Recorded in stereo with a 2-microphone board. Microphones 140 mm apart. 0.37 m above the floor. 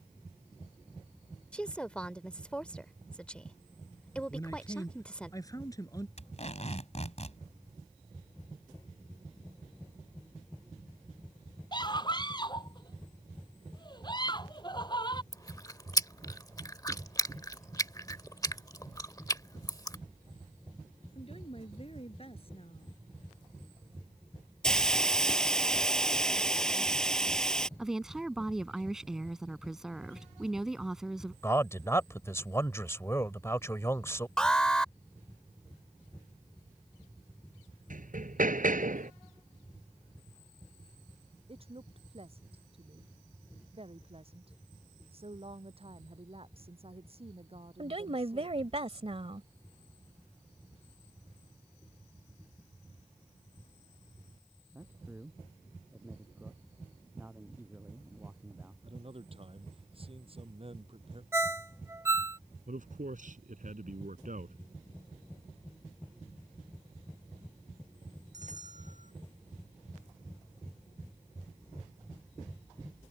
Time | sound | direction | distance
1.5 | a woman speaking | 5° left (ahead or behind) | ?
4.3 | a man speaking | 25° left (ahead or behind) | ?
6.2 | tape being pulled | 55° left (ahead or behind) | ?
11.7 | a scream | 30° left (ahead or behind) | ?
15.3 | chewing | 25° left (ahead or behind) | ?
21.1 | a woman speaking | 45° left (ahead or behind) | ?
24.6 | a hiss | 5° left (ahead or behind) | ?
27.8 | a woman speaking | 5° right (ahead or behind) | ?
31.4 | a man speaking | 20° left (ahead or behind) | ?
34.4 | an alarm | 5° left (ahead or behind) | ?
37.9 | hammering | 75° right (ahead or behind) | ?
41.5 | a woman speaking | 45° right (ahead or behind) | ?
47.8 | a woman speaking | 45° right (ahead or behind) | ?
54.7 | a man speaking | 15° right (ahead or behind) | ?
58.8 | a man speaking | 45° right (ahead or behind) | ?
61.3 | a ringtone | 20° right (ahead or behind) | ?
62.7 | a man speaking | 75° right (ahead or behind) | ?
68.3 | a bell | 65° right (ahead or behind) | ?